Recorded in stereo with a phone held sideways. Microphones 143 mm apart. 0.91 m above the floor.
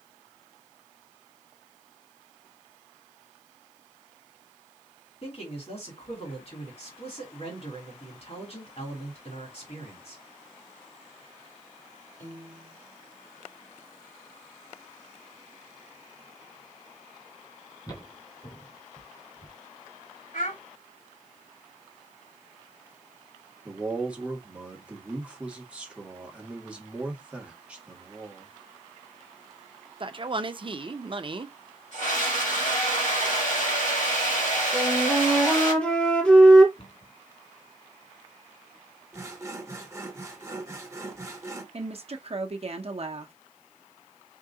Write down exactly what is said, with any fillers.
Thinking is thus equivalent to an explicit rendering of the intelligent element in our experience. The walls were of mud, the roof was of straw, and there was more thatch than wall. Thatcher one is he, money. And Mister Crow began to laugh.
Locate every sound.
5.2 s a man speaking: 50° left (ahead or behind), 3 m
12.2 s a piano: 80° left, 2.5 m
17.9 s footsteps: 25° left (ahead or behind), 1.2 m; by 19.6 s 65° left (ahead or behind), 2.5 m
20.3 s a child speaking: 75° left (ahead or behind), 1.3 m
23.6 s a man speaking: 10° right (ahead or behind), 1.5 m
30.0 s a man speaking: 40° right (ahead or behind), 0.6 m
31.9 s a scream: 65° left (ahead or behind), 2 m
34.7 s a flute: 10° left (ahead or behind), 1.2 m
36.8 s a cupboard door: 50° left (ahead or behind), 1.2 m
39.1 s sawing: 20° right (ahead or behind), 1.0 m
41.7 s a woman speaking: 45° right (ahead or behind), 0.8 m